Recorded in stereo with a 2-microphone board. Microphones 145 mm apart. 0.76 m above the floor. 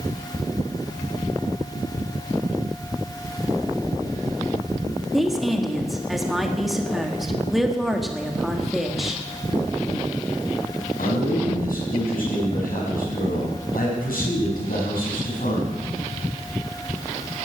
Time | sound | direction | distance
5.1 | a woman speaking | centre (ahead or behind) | 1.7 m
11.0 | a man speaking | 80° left | 5 m